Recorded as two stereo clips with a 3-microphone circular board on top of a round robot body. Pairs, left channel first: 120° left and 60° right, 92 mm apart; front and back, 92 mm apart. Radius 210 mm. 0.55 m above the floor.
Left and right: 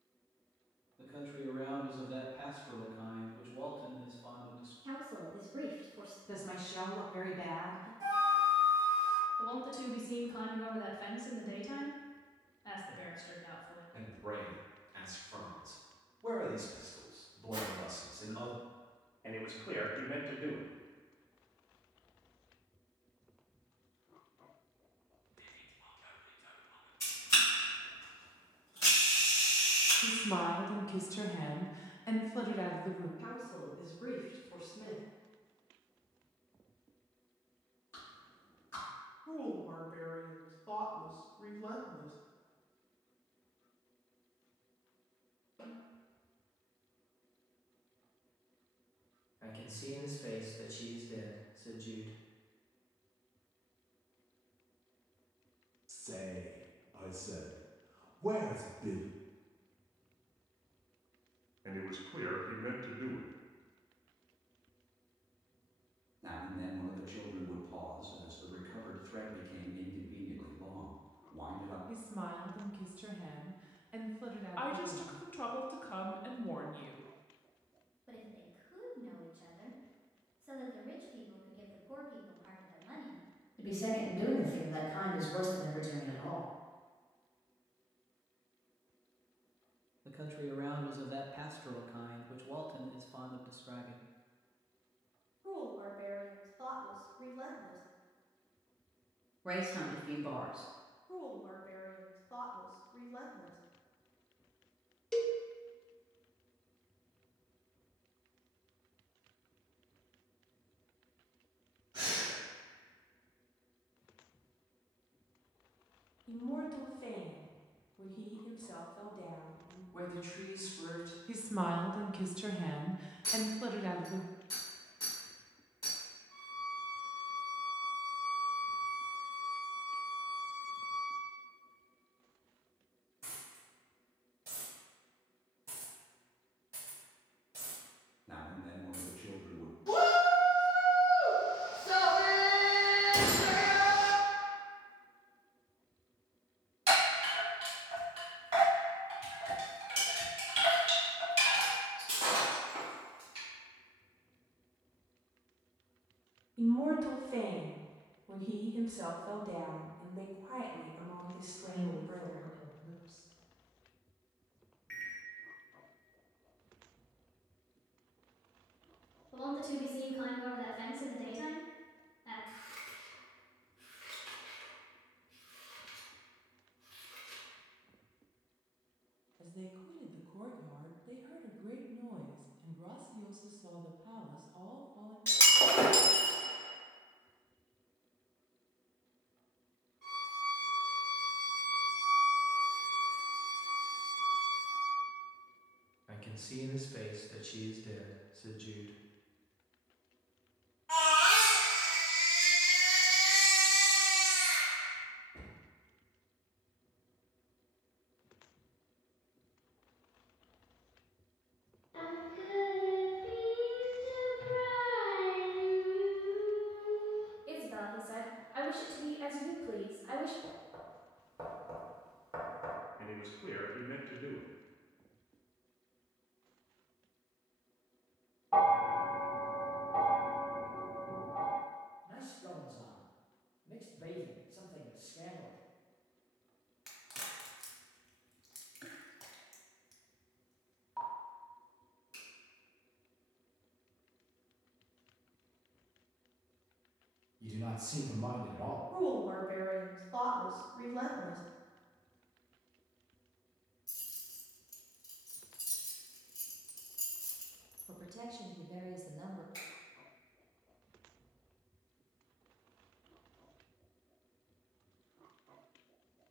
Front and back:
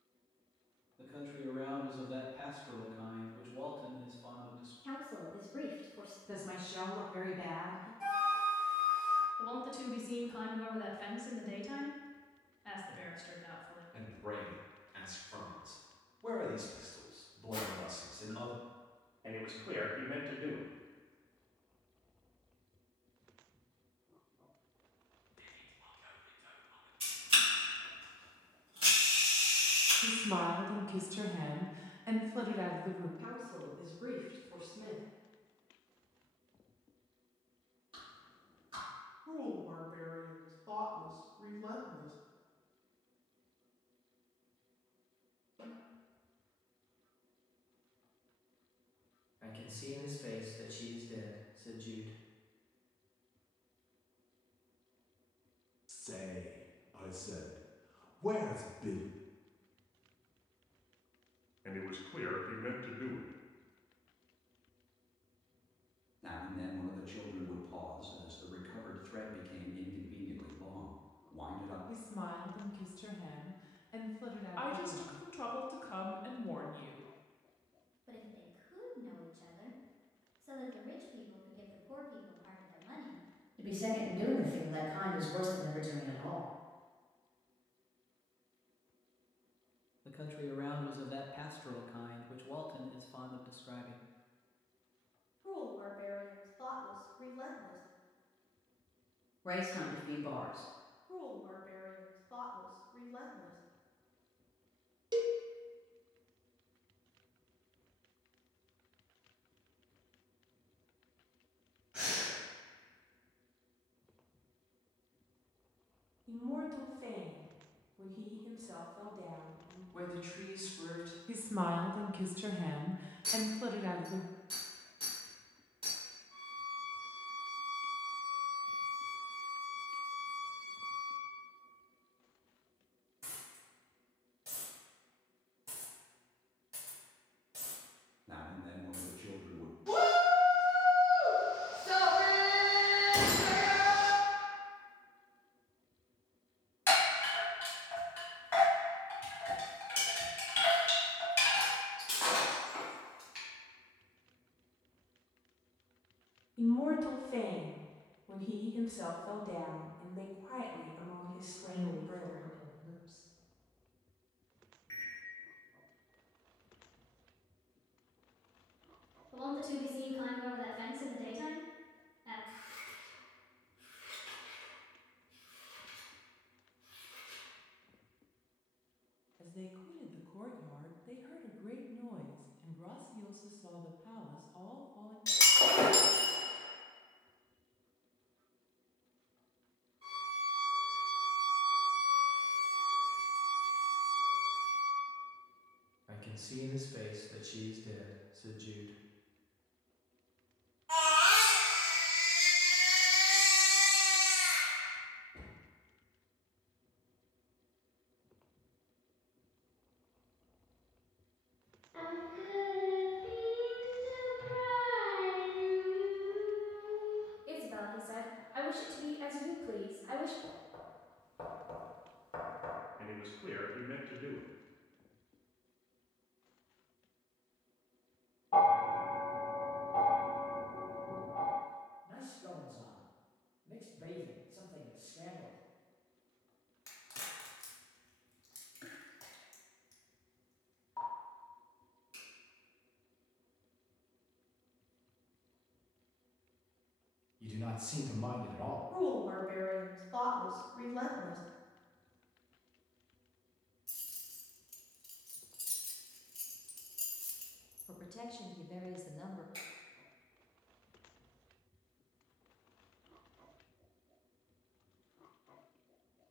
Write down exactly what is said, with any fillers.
The country around is of that pastoral kind which Walton is fond of describing. Council is briefed for... Does my shell look very bad? Won't the two be seen climbing over that fence in the daytime? Asked the barrister doubtfully. And Brady asked Ferns, where are these pistols, blunderbusses, and other... And it was clear he meant to do it. He smiled and kissed her hand and fluttered out of the room. Council is briefed for Smith. Cruel barbarians, thoughtless, relentless. I can see in his face that she is dead, said Jude. Say, I said, where's Billy? And it was clear he meant to do it. Now and then one of the children would pause as the recovered thread became inconveniently long, winded up. He smiled and kissed her hand and fluttered out. I just took the trouble to come and warn you. But if they could know each other, so that the rich people could give the poor people part of their money. To be second in doing a thing of that kind is worse than never doing it at all. The country around was of that pastoral kind which Walton is fond of describing. Cruel barbarians, thoughtless, relentless. Race hunt a few bars. Cruel barbarians, thoughtless, relentless. Immortal fame, where he himself fell down, where the trees swerved. He smiled and kissed her hand and fluttered out of the room. Now and then one of the children would... Woo! Immortal fame, when he himself fell down and lay quietly among his slain brethren. Won't the two be seen climbing over that fence in the daytime? Uh. As they quitted the courtyard, they heard a great noise, and Graciosa saw the palace all falling. I can see in his face that she is dead, said Jude. Isabel, he said, I wish it to be as you please. I wish... And it was clear he meant to do it. Mixed bathing, something of scandal. You do not seem to mind it at all. Cruel barbarians, thoughtless, relentless. For protection, he varies the number.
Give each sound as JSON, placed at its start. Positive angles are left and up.
{"t": 1.0, "sound": "a man speaking", "azimuth_deg": -120, "distance_m": 1.5}
{"t": 4.8, "sound": "a woman speaking", "azimuth_deg": -65, "distance_m": 1.1}
{"t": 6.3, "sound": "a woman speaking", "azimuth_deg": 135, "distance_m": 1.1}
{"t": 8.0, "sound": "a flute", "azimuth_deg": -100, "distance_m": 2.0}
{"t": 9.4, "sound": "a woman speaking", "azimuth_deg": 85, "distance_m": 1.1}
{"t": 13.9, "sound": "a man speaking", "azimuth_deg": -105, "distance_m": 1.7}
{"t": 17.5, "sound": "a whoosh", "azimuth_deg": -30, "distance_m": 1.0}
{"t": 19.2, "sound": "a man speaking", "azimuth_deg": 175, "distance_m": 1.8}
{"t": 25.4, "sound": "whispering", "azimuth_deg": 145, "distance_m": 1.0}
{"t": 27.0, "sound": "a camera shutter", "azimuth_deg": 180, "distance_m": 1.6}
{"t": 30.0, "sound": "a woman speaking", "azimuth_deg": 145, "distance_m": 0.8}
{"t": 33.2, "sound": "a woman speaking", "azimuth_deg": 160, "distance_m": 1.2}
{"t": 37.9, "sound": "a clap", "azimuth_deg": 180, "distance_m": 1.9}
{"t": 39.3, "sound": "a woman speaking", "azimuth_deg": 180, "distance_m": 1.2}
{"t": 45.6, "sound": "a snare drum", "azimuth_deg": -165, "distance_m": 1.9}
{"t": 49.4, "sound": "a man speaking", "azimuth_deg": 65, "distance_m": 1.2}
{"t": 55.9, "sound": "a man speaking", "azimuth_deg": -95, "distance_m": 1.1}
{"t": 61.6, "sound": "a man speaking", "azimuth_deg": -60, "distance_m": 0.8}
{"t": 66.2, "sound": "a man speaking", "azimuth_deg": -85, "distance_m": 1.4}
{"t": 71.9, "sound": "a woman speaking", "azimuth_deg": 5, "distance_m": 0.6}
{"t": 74.6, "sound": "a woman speaking", "azimuth_deg": 55, "distance_m": 0.7}
{"t": 78.1, "sound": "a woman speaking", "azimuth_deg": -130, "distance_m": 1.5}
{"t": 83.6, "sound": "a woman speaking", "azimuth_deg": 170, "distance_m": 1.6}
{"t": 90.0, "sound": "a man speaking", "azimuth_deg": -40, "distance_m": 0.7}
{"t": 95.4, "sound": "a woman speaking", "azimuth_deg": -30, "distance_m": 1.4}
{"t": 99.5, "sound": "a woman speaking", "azimuth_deg": 15, "distance_m": 0.8}
{"t": 101.1, "sound": "a woman speaking", "azimuth_deg": 65, "distance_m": 0.8}
{"t": 105.1, "sound": "a cowbell", "azimuth_deg": -155, "distance_m": 0.6}
{"t": 111.9, "sound": "breathing", "azimuth_deg": -105, "distance_m": 1.6}
{"t": 116.3, "sound": "a woman speaking", "azimuth_deg": 140, "distance_m": 0.9}
{"t": 119.9, "sound": "a woman speaking", "azimuth_deg": 70, "distance_m": 1.6}
{"t": 121.3, "sound": "a woman speaking", "azimuth_deg": -135, "distance_m": 0.7}
{"t": 123.2, "sound": "a clink", "azimuth_deg": 170, "distance_m": 1.7}
{"t": 126.3, "sound": "a violin", "azimuth_deg": 65, "distance_m": 1.3}
{"t": 133.2, "sound": "a dropped coin", "azimuth_deg": -120, "distance_m": 1.2}
{"t": 138.3, "sound": "a man speaking", "azimuth_deg": -150, "distance_m": 0.9}
{"t": 139.9, "sound": "a shout", "azimuth_deg": 80, "distance_m": 1.3}
{"t": 143.1, "sound": "a gunshot", "azimuth_deg": -35, "distance_m": 1.8}
{"t": 146.9, "sound": "a chime", "azimuth_deg": -65, "distance_m": 1.4}
{"t": 152.0, "sound": "breaking glass", "azimuth_deg": -100, "distance_m": 0.9}
{"t": 156.6, "sound": "a woman speaking", "azimuth_deg": -30, "distance_m": 1.3}
{"t": 161.7, "sound": "a woman speaking", "azimuth_deg": 165, "distance_m": 1.8}
{"t": 164.9, "sound": "a microwave", "azimuth_deg": 40, "distance_m": 1.0}
{"t": 169.3, "sound": "a woman speaking", "azimuth_deg": 160, "distance_m": 1.2}
{"t": 172.5, "sound": "scissors", "azimuth_deg": 30, "distance_m": 0.6}
{"t": 179.4, "sound": "a woman speaking", "azimuth_deg": -70, "distance_m": 0.8}
{"t": 185.3, "sound": "breaking glass", "azimuth_deg": 55, "distance_m": 0.8}
{"t": 190.0, "sound": "a violin", "azimuth_deg": -155, "distance_m": 2.0}
{"t": 196.1, "sound": "a man speaking", "azimuth_deg": -165, "distance_m": 0.9}
{"t": 200.9, "sound": "a baby crying", "azimuth_deg": -160, "distance_m": 1.9}
{"t": 205.3, "sound": "a cupboard door", "azimuth_deg": 175, "distance_m": 1.8}
{"t": 211.9, "sound": "singing", "azimuth_deg": 90, "distance_m": 0.6}
{"t": 217.5, "sound": "a woman speaking", "azimuth_deg": -125, "distance_m": 1.9}
{"t": 220.4, "sound": "knocking", "azimuth_deg": -15, "distance_m": 0.9}
{"t": 223.0, "sound": "a man speaking", "azimuth_deg": 125, "distance_m": 1.0}
{"t": 228.5, "sound": "a bell", "azimuth_deg": 20, "distance_m": 0.6}
{"t": 232.1, "sound": "a man speaking", "azimuth_deg": 135, "distance_m": 1.4}
{"t": 236.9, "sound": "a crack", "azimuth_deg": 25, "distance_m": 1.3}
{"t": 242.1, "sound": "a finger snap", "azimuth_deg": 165, "distance_m": 2.0}
{"t": 247.4, "sound": "a man speaking", "azimuth_deg": -100, "distance_m": 1.0}
{"t": 248.9, "sound": "a woman speaking", "azimuth_deg": -85, "distance_m": 1.7}
{"t": 253.9, "sound": "keys jangling", "azimuth_deg": 85, "distance_m": 0.7}
{"t": 257.9, "sound": "a woman speaking", "azimuth_deg": -80, "distance_m": 0.7}
{"t": 259.5, "sound": "a finger snap", "azimuth_deg": 160, "distance_m": 1.5}